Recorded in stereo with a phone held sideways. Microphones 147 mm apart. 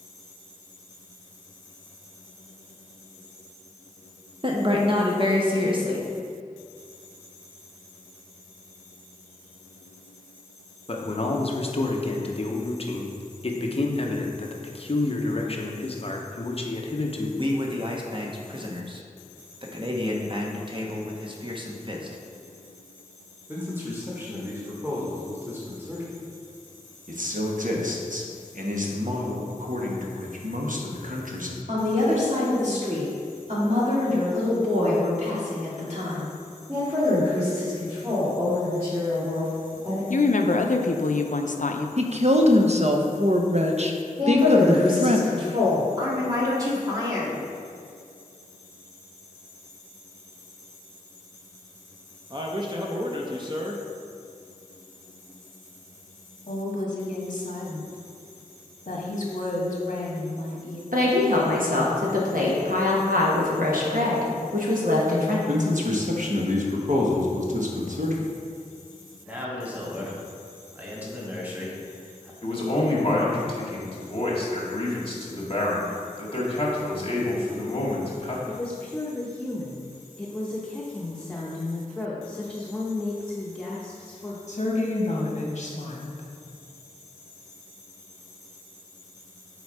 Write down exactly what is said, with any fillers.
Button-Bright nodded very seriously. But when all was restored again to the old routine, it became evident that the peculiar direction of Isgard, in which he had hitherto... We were the Ice Man's prisoners. The Canadian banged the table with his fearsome fist. Vincent's reception of these proposals was disconcerting. It still exists, and is the model according to which most of the countries... On the other side of the street, a mother and her little boy were passing at the time. That further increases his control over the material world. You remember other people you once thought you... He killed himself, poor wretch. Think of the friend. Control. Armin, why don't you fire? I wish to have a word with you, sir. All was again silent, but his words rang in my ear. But I did help myself to the plate piled high with fresh bread, which was left in front of me. Vincent's reception of these proposals was disconcerting. Now it is over. I enter the nursery. It was only by undertaking to voice their grievance to the Baron that their captain was able for the moment to cut them. It was purely human. It was a kecking sound in the throat, such as one makes who gasps for... Sergei Ivanovich smiled.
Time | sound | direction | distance
4.4 | a woman speaking | 35° right (ahead or behind) | 0.7 m
10.9 | a man speaking | 45° left (ahead or behind) | 0.8 m
17.4 | a man speaking | 35° right (ahead or behind) | 1.0 m
23.5 | a man speaking | 15° right (ahead or behind) | 1.4 m
27.1 | a man speaking | 65° right (ahead or behind) | 1.1 m
31.7 | a woman speaking | 55° right (ahead or behind) | 2 m
36.7 | a woman speaking | 45° right (ahead or behind) | 2.5 m
40.1 | a woman speaking | 60° left (ahead or behind) | 0.6 m
42.0 | a woman speaking | 50° right (ahead or behind) | 0.7 m
44.2 | a woman speaking | 40° right (ahead or behind) | 2.5 m
46.0 | a woman speaking | 25° right (ahead or behind) | 1.8 m
52.3 | a man speaking | 30° right (ahead or behind) | 0.6 m
56.5 | a woman speaking | 60° left (ahead or behind) | 1.4 m
60.9 | a woman speaking | 70° right (ahead or behind) | 1.2 m
65.5 | a man speaking | 60° right (ahead or behind) | 1.0 m
69.2 | a man speaking | 10° right (ahead or behind) | 1.4 m
72.4 | a man speaking | 40° left (ahead or behind) | 1.8 m
78.5 | a woman speaking | 10° left (ahead or behind) | 0.7 m
84.5 | a woman speaking | 50° left (ahead or behind) | 1.5 m